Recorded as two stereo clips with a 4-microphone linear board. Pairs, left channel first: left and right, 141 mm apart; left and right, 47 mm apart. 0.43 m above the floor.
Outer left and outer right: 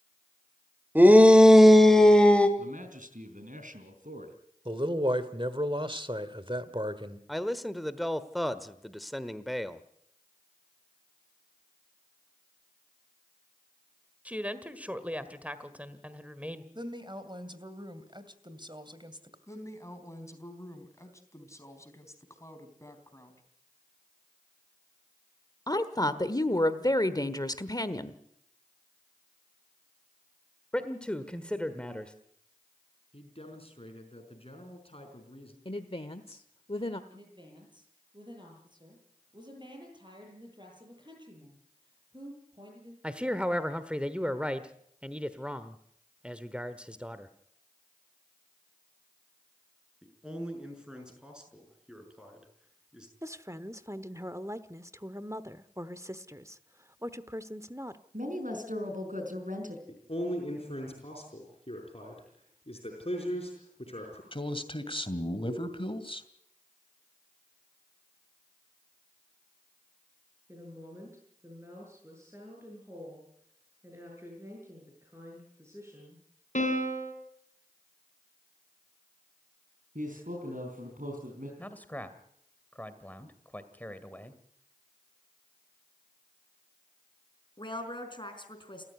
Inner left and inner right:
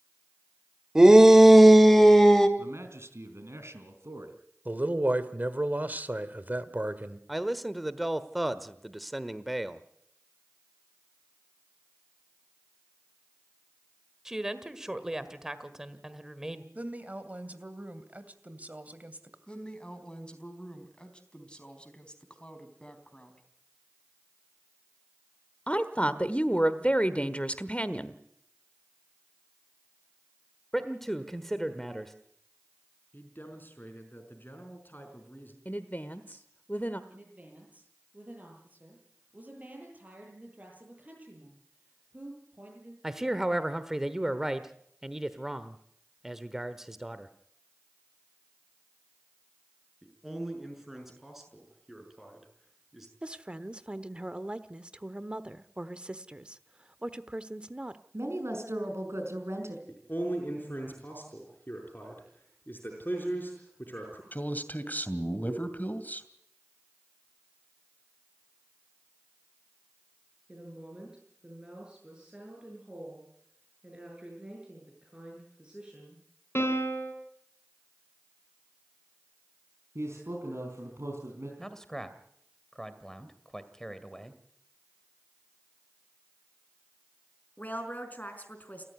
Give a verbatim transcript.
The majesty of the national authority. The little wife never lost sight of that bargain. I listened to the dull thuds of the descending bale. She had entered shortly after Tackleton and had remained. Then the outlines of a room etched themselves against the. Then the outlines of a room etched themselves against the clouded background. I thought that you were a very dangerous companion. Breton, too, considered matters. He demonstrated that the general type of reason in advance, with an, in advance, with an officer, was a man attired in the dress of a countryman, who pointed his... I fear, however, Humphrey, that you are right, and Edith wrong, as regards his daughter. The only inference possible, he replied, is... His friends find in her a likeness to her mother, or her sisters, or to persons not... Many less durable goods are rented. The only inference possible, he replied, is that pleasures which are... Shall us take some liver pills? In a moment, the mouse was sound and whole, and after thanking the kind physician... He is spoken of for the post of... Not a scrap, cried Blount, quite carried away. Railroad tracks were twisted.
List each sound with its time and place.
0.9 s a shout: 15° right (ahead or behind), 1.4 m; by 2.5 s 10° left (ahead or behind), 1.9 m
2.6 s a man speaking: 70° right (ahead or behind), 3.5 m
4.7 s a man speaking: 40° right (ahead or behind), 1.7 m
7.3 s a man speaking: centre (ahead or behind), 1.1 m
14.2 s a woman speaking: 10° right (ahead or behind), 1.6 m
16.8 s a woman speaking: 35° right (ahead or behind), 2.5 m
19.5 s a woman speaking: 20° left (ahead or behind), 4 m
25.7 s a woman speaking: 25° left (ahead or behind), 1.4 m
30.7 s a man speaking: 5° left (ahead or behind), 1.5 m
33.1 s a man speaking: 45° left (ahead or behind), 5 m
35.6 s a woman speaking: 40° left (ahead or behind), 1.1 m
37.1 s a woman speaking: 35° right (ahead or behind), 10 m
43.0 s a man speaking: 10° right (ahead or behind), 1.1 m
50.0 s a man speaking: 5° right (ahead or behind), 7 m
53.2 s a woman speaking: 20° right (ahead or behind), 1.0 m
58.1 s a woman speaking: 70° right (ahead or behind), 5 m
59.9 s a man speaking: 40° left (ahead or behind), 5 m
64.3 s a man speaking: 40° left (ahead or behind), 2.5 m
70.5 s a woman speaking: 20° right (ahead or behind), 7.5 m
76.5 s a piano: 60° left (ahead or behind), 5 m
80.0 s a man speaking: 75° right (ahead or behind), 5 m
81.6 s a man speaking: 10° left (ahead or behind), 2 m
87.6 s a woman speaking: 35° left (ahead or behind), 4.5 m